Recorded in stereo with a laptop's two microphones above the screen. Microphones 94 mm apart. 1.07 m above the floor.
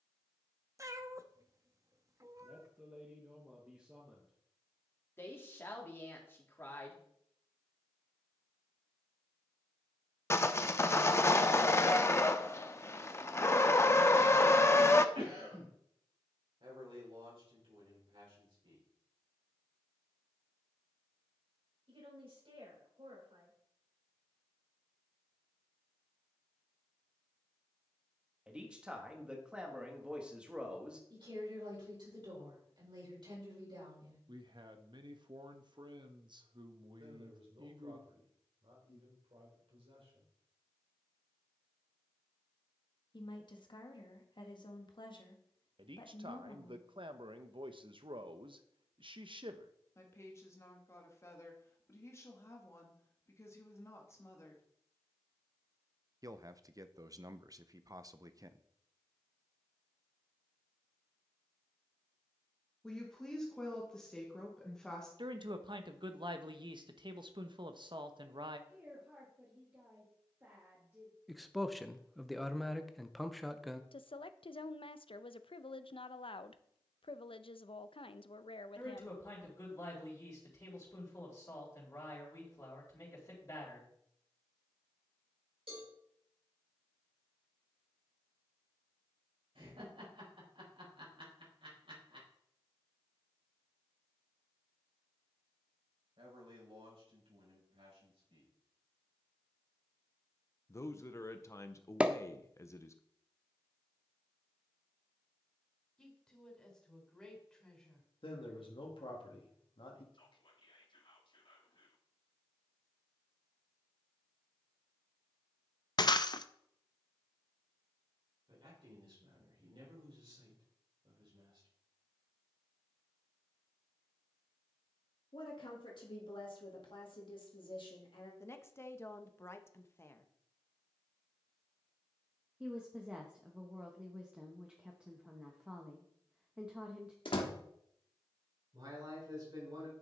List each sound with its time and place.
0.8 s a cat meowing: 35° right (ahead or behind), 0.7 m
2.4 s a man speaking: 10° right (ahead or behind), 1.0 m
5.2 s a woman speaking: 25° left (ahead or behind), 2.5 m
10.3 s sawing: 30° left (ahead or behind), 0.6 m
15.2 s a cough: 85° right, 5.5 m
16.6 s a man speaking: 65° right (ahead or behind), 4.5 m
21.9 s a woman speaking: 80° right, 4.5 m
28.5 s a man speaking: 10° right (ahead or behind), 1.3 m
31.1 s a woman speaking: 55° right (ahead or behind), 4.5 m
34.3 s a man speaking: 55° right (ahead or behind), 1.0 m
37.0 s a man speaking: 85° right, 4 m
43.1 s a woman speaking: 55° left (ahead or behind), 1.2 m
45.8 s a man speaking: 65° right (ahead or behind), 0.8 m
50.0 s a woman speaking: 30° left (ahead or behind), 1.4 m
56.2 s a man speaking: 40° right (ahead or behind), 0.5 m
62.8 s a woman speaking: 5° left (ahead or behind), 1.2 m
65.2 s a man speaking: 55° right (ahead or behind), 1.0 m
68.7 s a woman speaking: 25° right (ahead or behind), 1.9 m
71.3 s a man speaking: centre (ahead or behind), 0.6 m
73.9 s a woman speaking: 70° left (ahead or behind), 0.6 m
78.8 s a man speaking: 30° left (ahead or behind), 3.5 m
85.7 s a cowbell: 85° right, 5.5 m
89.5 s laughter: 70° right (ahead or behind), 4.5 m
96.2 s a man speaking: 80° right, 5.5 m
100.7 s a man speaking: 30° left (ahead or behind), 0.7 m
102.0 s a pop: 10° right (ahead or behind), 0.7 m
106.0 s a woman speaking: 5° left (ahead or behind), 3.5 m
108.2 s a man speaking: 65° left (ahead or behind), 2.0 m
110.1 s whispering: 60° left (ahead or behind), 1.7 m
116.0 s breaking glass: 50° left (ahead or behind), 0.5 m
118.5 s a man speaking: 60° right (ahead or behind), 4.5 m
125.3 s a woman speaking: 60° left (ahead or behind), 2 m
128.4 s a woman speaking: 25° left (ahead or behind), 1.0 m
132.6 s a woman speaking: 10° right (ahead or behind), 0.8 m
137.2 s a door slam: 60° left (ahead or behind), 1.4 m
138.7 s a man speaking: 50° right (ahead or behind), 5 m